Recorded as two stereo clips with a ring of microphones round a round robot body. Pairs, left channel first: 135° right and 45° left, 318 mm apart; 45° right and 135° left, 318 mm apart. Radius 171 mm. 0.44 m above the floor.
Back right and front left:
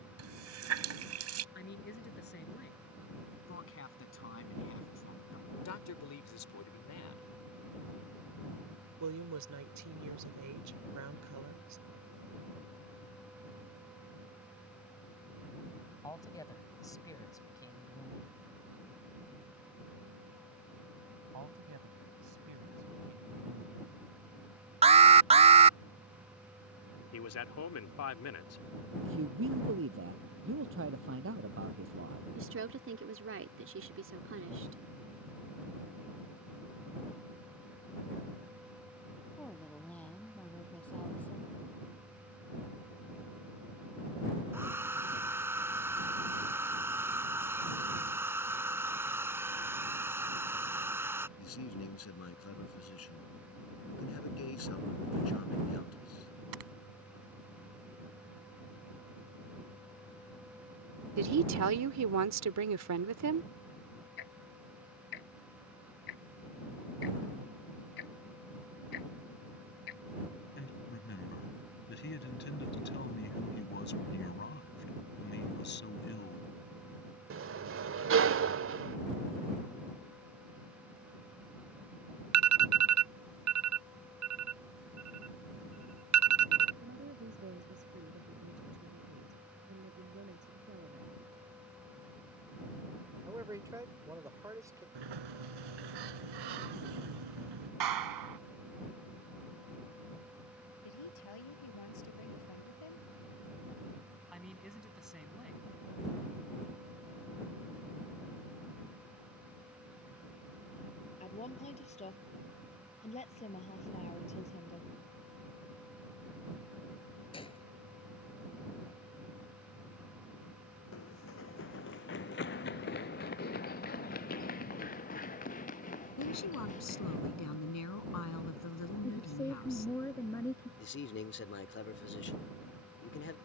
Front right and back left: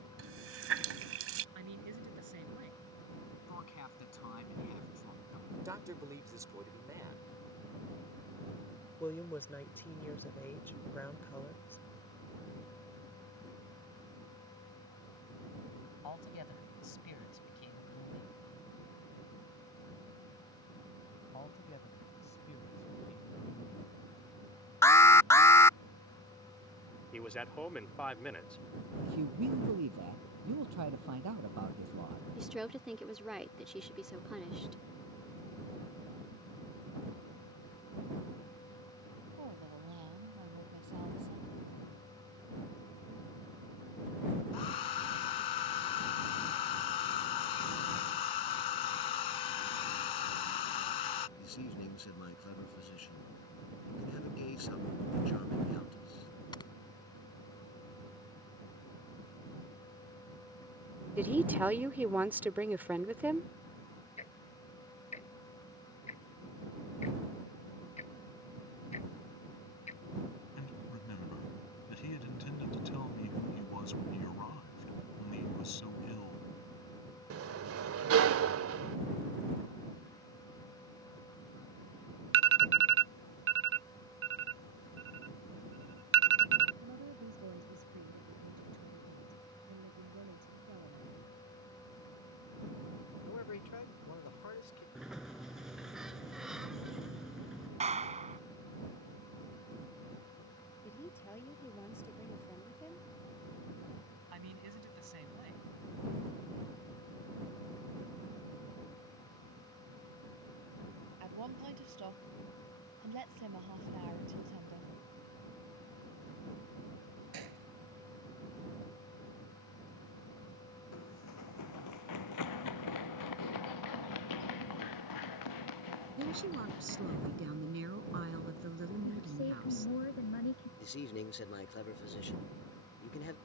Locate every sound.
0.2 s a running tap: 85° left
1.6 s a man speaking: 165° left
3.5 s a man speaking: 85° right
5.7 s a man speaking: 145° right
9.0 s a woman speaking: 35° left
16.0 s a man speaking: 55° right
21.3 s a man speaking: 25° left
24.8 s an alarm: 20° left
27.1 s a man speaking: 130° right
29.1 s a man speaking: 95° left
32.4 s a woman speaking: 45° left
39.4 s a woman speaking: 140° left
44.5 s a hair dryer: 40° right
51.4 s a man speaking: 90° right
56.5 s snoring: 30° left
61.2 s a woman speaking: 50° left
64.2 s ticking: 115° right
70.6 s a man speaking: 80° right
77.3 s a sliding door: 95° left
82.3 s an alarm: 85° left
86.8 s a woman speaking: 105° left
93.3 s a man speaking: 35° right
95.0 s a sliding door: 45° left
97.8 s a clap: 65° left
100.8 s a woman speaking: 130° right
104.3 s a man speaking: 135° left
111.2 s a woman speaking: 155° left
117.3 s a gunshot: 150° left
120.9 s running footsteps: 90° right; by 127.2 s 65° right
126.2 s a woman speaking: 170° right
129.0 s a woman speaking: 55° right
130.8 s a man speaking: 90° right